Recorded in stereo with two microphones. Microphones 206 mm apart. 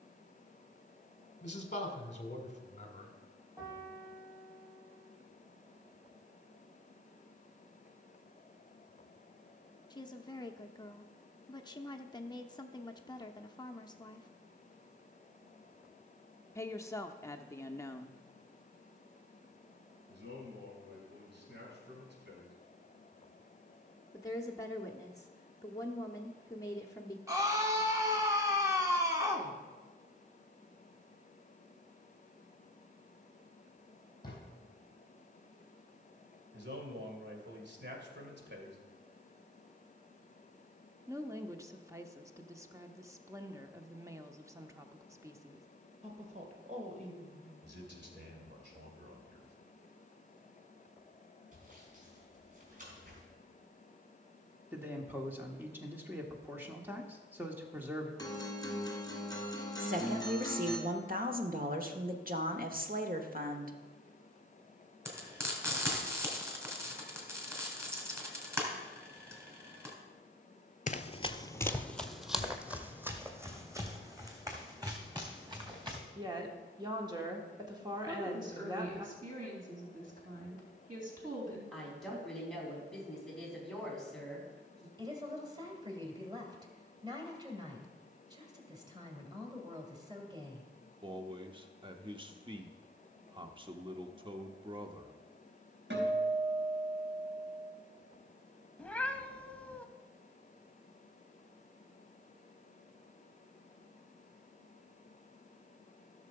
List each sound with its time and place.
1.4 s a man speaking: 35° left (ahead or behind), 1.8 m
3.6 s a piano: 20° right (ahead or behind), 4 m
9.9 s a woman speaking: 20° left (ahead or behind), 0.7 m
16.6 s a woman speaking: 15° left (ahead or behind), 0.7 m
20.1 s a man speaking: 60° right (ahead or behind), 4.5 m
24.1 s a woman speaking: 15° left (ahead or behind), 1.1 m
27.3 s a scream: 15° right (ahead or behind), 1.5 m
34.2 s a drawer: 20° left (ahead or behind), 5 m
36.5 s a man speaking: 60° right (ahead or behind), 2 m
41.1 s a woman speaking: 15° right (ahead or behind), 0.7 m
46.0 s a woman speaking: 40° right (ahead or behind), 2 m
47.6 s a man speaking: 55° right (ahead or behind), 2.5 m
51.5 s sawing: 40° right (ahead or behind), 4 m
54.7 s a man speaking: 10° right (ahead or behind), 1.2 m
58.2 s a guitar: 20° left (ahead or behind), 1.9 m
59.8 s a woman speaking: 45° right (ahead or behind), 1.1 m
65.0 s frying: 15° right (ahead or behind), 2.5 m
70.9 s running footsteps: 40° left (ahead or behind), 0.6 m; by 76.0 s 20° right (ahead or behind), 3 m
76.2 s a woman speaking: 20° right (ahead or behind), 1.5 m
78.1 s a woman speaking: 45° right (ahead or behind), 3.5 m
81.7 s a woman speaking: centre (ahead or behind), 4 m
85.0 s a woman speaking: 20° right (ahead or behind), 2 m
91.0 s a man speaking: 25° right (ahead or behind), 0.8 m
95.9 s a guitar: 70° right (ahead or behind), 3 m
98.8 s a cat meowing: 5° left (ahead or behind), 0.7 m